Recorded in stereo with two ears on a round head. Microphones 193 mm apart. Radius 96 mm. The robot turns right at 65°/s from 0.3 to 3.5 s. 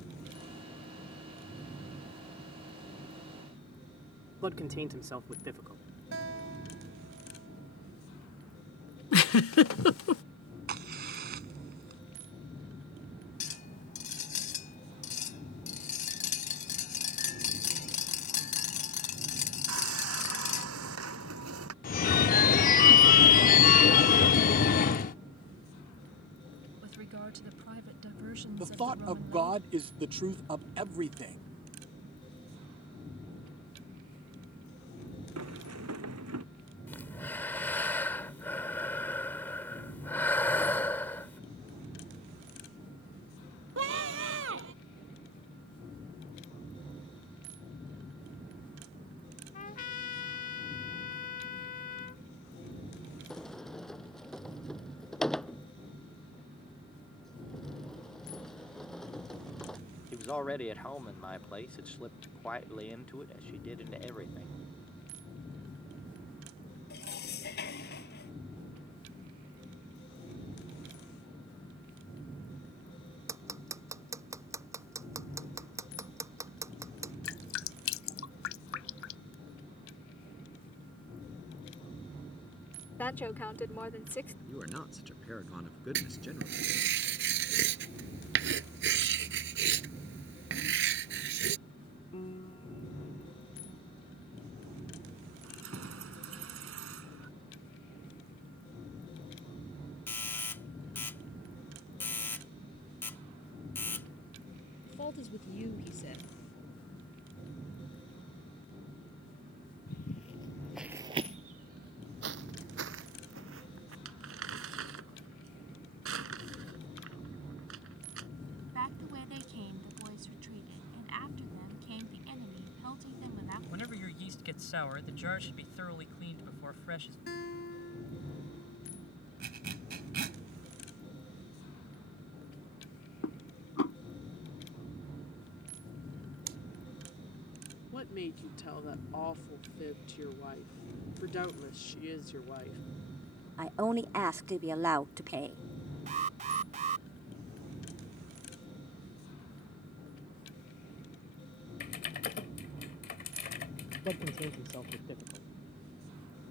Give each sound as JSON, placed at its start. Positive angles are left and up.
{"t": 4.4, "sound": "a man speaking", "side_deg": -15}
{"t": 6.1, "sound": "a guitar", "side_deg": -70}
{"t": 9.1, "sound": "a giggle", "side_deg": 75}
{"t": 10.7, "sound": "a crack", "side_deg": -50}
{"t": 13.4, "sound": "a clink", "side_deg": 40}
{"t": 19.7, "sound": "sawing", "side_deg": -80}
{"t": 21.8, "sound": "a phone ringing", "side_deg": 40}
{"t": 26.8, "sound": "a woman speaking", "side_deg": -75}
{"t": 28.6, "sound": "a man speaking", "side_deg": -25}
{"t": 35.4, "sound": "a sliding door", "side_deg": -85}
{"t": 36.9, "sound": "breathing", "side_deg": 10}
{"t": 43.8, "sound": "a scream", "side_deg": -65}
{"t": 49.5, "sound": "a trumpet", "side_deg": 40}
{"t": 53.3, "sound": "a sliding door", "side_deg": 0}
{"t": 60.1, "sound": "a man speaking", "side_deg": 5}
{"t": 66.9, "sound": "dishes clattering", "side_deg": 55}
{"t": 73.3, "sound": "ticking", "side_deg": -15}
{"t": 77.2, "sound": "dripping", "side_deg": 75}
{"t": 83.0, "sound": "a woman speaking", "side_deg": 10}
{"t": 84.5, "sound": "a man speaking", "side_deg": 0}
{"t": 86.0, "sound": "writing", "side_deg": -60}
{"t": 92.1, "sound": "a piano", "side_deg": 30}
{"t": 95.4, "sound": "keys jangling", "side_deg": -75}
{"t": 100.1, "sound": "a doorbell", "side_deg": 10}
{"t": 104.9, "sound": "a woman speaking", "side_deg": 35}
{"t": 109.9, "sound": "footsteps", "side_deg": 50}
{"t": 114.0, "sound": "crumpling", "side_deg": -75}
{"t": 118.8, "sound": "a woman speaking", "side_deg": -70}
{"t": 123.7, "sound": "a man speaking", "side_deg": 70}
{"t": 127.3, "sound": "a guitar", "side_deg": 50}
{"t": 129.4, "sound": "a zipper", "side_deg": -50}
{"t": 133.2, "sound": "dishes clattering", "side_deg": 65}
{"t": 136.5, "sound": "chewing", "side_deg": -50}
{"t": 137.9, "sound": "a woman speaking", "side_deg": 40}
{"t": 143.6, "sound": "a woman speaking", "side_deg": -15}
{"t": 146.1, "sound": "an alarm", "side_deg": -35}
{"t": 151.8, "sound": "typing on a keyboard", "side_deg": 45}
{"t": 154.1, "sound": "a man speaking", "side_deg": 20}